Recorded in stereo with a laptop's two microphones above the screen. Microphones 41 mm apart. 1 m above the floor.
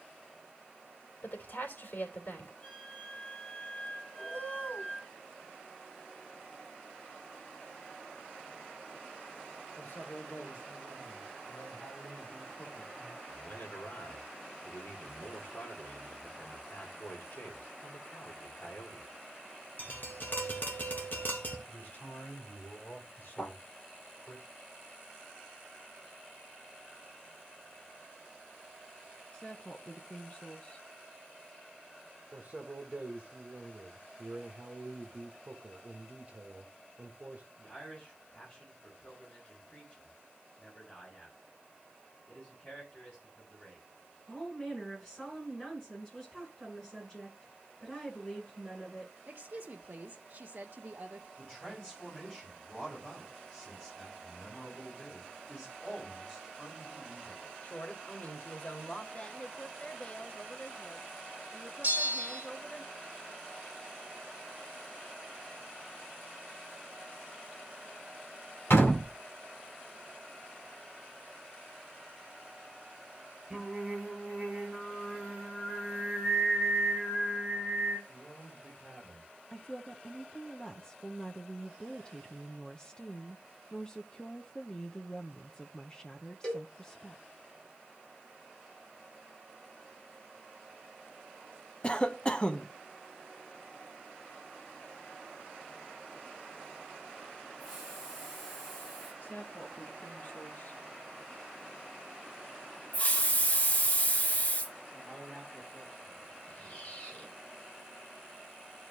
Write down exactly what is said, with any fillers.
But the catastrophe at the bank. When it arrived, it was even more startling than the fast boy's chase and the cowardly coyotes. It was time we were off to see quick. Circle with the cream sauce. For several days he waited, hearing how Lee beat Hooker in detail and forced the Irish passion for pilgrimage and preaching never died out. It is a characteristic of the race. All manner of solemn nonsense was talked on the subject, but I believed none of it. Excuse me, please, she said to the other. The transformation brought about since that memorable day is almost unbelievable. Short of uneasy as a lot that they put their veils over their heads, and they put their hands over their heads. I feel that anything less will neither rehabilitate me in your esteem, nor secure for me the remnants of my shattered self-respect.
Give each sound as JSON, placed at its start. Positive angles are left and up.
{"t": 1.2, "sound": "a woman speaking", "side_deg": 55, "distance_m": 3.0}
{"t": 2.6, "sound": "a flute", "side_deg": 30, "distance_m": 4.0}
{"t": 4.2, "sound": "a bird", "side_deg": 40, "distance_m": 2.5}
{"t": 9.8, "sound": "a man speaking", "side_deg": 75, "distance_m": 3.0}
{"t": 13.3, "sound": "a man speaking", "side_deg": 75, "distance_m": 3.0}
{"t": 19.8, "sound": "tapping", "side_deg": 50, "distance_m": 1.5}
{"t": 21.7, "sound": "a man speaking", "side_deg": 65, "distance_m": 3.5}
{"t": 23.4, "sound": "a thud", "side_deg": 15, "distance_m": 6.0}
{"t": 29.3, "sound": "a woman speaking", "side_deg": 35, "distance_m": 1.1}
{"t": 32.3, "sound": "a man speaking", "side_deg": -35, "distance_m": 1.3}
{"t": 37.6, "sound": "a man speaking", "side_deg": 25, "distance_m": 7.0}
{"t": 44.3, "sound": "a woman speaking", "side_deg": 15, "distance_m": 9.0}
{"t": 49.3, "sound": "a woman speaking", "side_deg": -60, "distance_m": 1.2}
{"t": 51.4, "sound": "a man speaking", "side_deg": 20, "distance_m": 5.5}
{"t": 57.6, "sound": "a woman speaking", "side_deg": 45, "distance_m": 2.5}
{"t": 59.1, "sound": "a woman speaking", "side_deg": 30, "distance_m": 0.8}
{"t": 61.8, "sound": "a bell", "side_deg": -50, "distance_m": 1.6}
{"t": 68.7, "sound": "a door slam", "side_deg": 80, "distance_m": 2.0}
{"t": 73.5, "sound": "singing", "side_deg": -10, "distance_m": 2.5}
{"t": 78.1, "sound": "a man speaking", "side_deg": 30, "distance_m": 3.5}
{"t": 79.5, "sound": "a woman speaking", "side_deg": 20, "distance_m": 0.8}
{"t": 86.4, "sound": "a cowbell", "side_deg": 20, "distance_m": 1.7}
{"t": 91.8, "sound": "a cough", "side_deg": 25, "distance_m": 0.5}
{"t": 97.6, "sound": "a hiss", "side_deg": 10, "distance_m": 8.0}
{"t": 99.2, "sound": "a woman speaking", "side_deg": 55, "distance_m": 1.2}
{"t": 102.9, "sound": "a hiss", "side_deg": 40, "distance_m": 0.7}
{"t": 104.9, "sound": "a man speaking", "side_deg": 20, "distance_m": 7.0}
{"t": 106.5, "sound": "a squeak", "side_deg": 40, "distance_m": 1.9}